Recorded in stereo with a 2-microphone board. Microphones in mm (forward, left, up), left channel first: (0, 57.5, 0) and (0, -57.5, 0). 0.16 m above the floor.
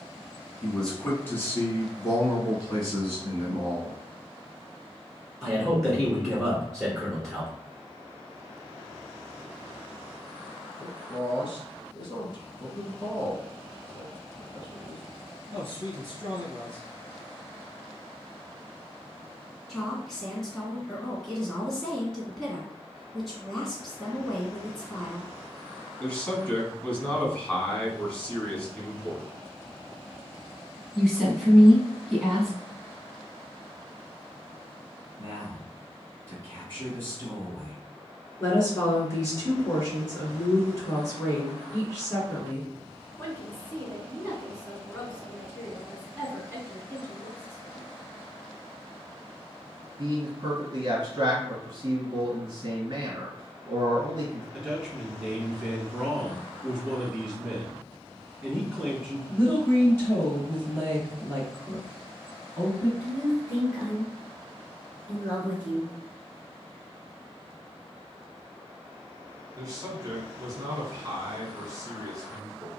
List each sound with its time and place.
0.6 s a man speaking: centre (ahead or behind), 1.2 m; by 4.0 s 50° left (ahead or behind), 2.5 m
5.4 s a man speaking: centre (ahead or behind), 1.2 m
10.8 s a man speaking: 50° left (ahead or behind), 1.9 m
15.5 s a man speaking: 50° left (ahead or behind), 2.0 m
19.7 s a woman speaking: 5° left (ahead or behind), 1.9 m
26.0 s a man speaking: 15° left (ahead or behind), 1.1 m
30.9 s a woman speaking: 5° right (ahead or behind), 1.0 m
35.2 s a man speaking: 20° left (ahead or behind), 1.7 m
38.4 s a woman speaking: 30° left (ahead or behind), 1.7 m
43.2 s a woman speaking: 20° left (ahead or behind), 1.6 m
50.0 s a man speaking: 35° right (ahead or behind), 1.7 m
54.5 s a man speaking: 5° right (ahead or behind), 1.7 m
59.3 s a woman speaking: 20° left (ahead or behind), 1.6 m
63.0 s a woman speaking: 25° left (ahead or behind), 1.7 m
69.6 s a man speaking: 30° right (ahead or behind), 1.2 m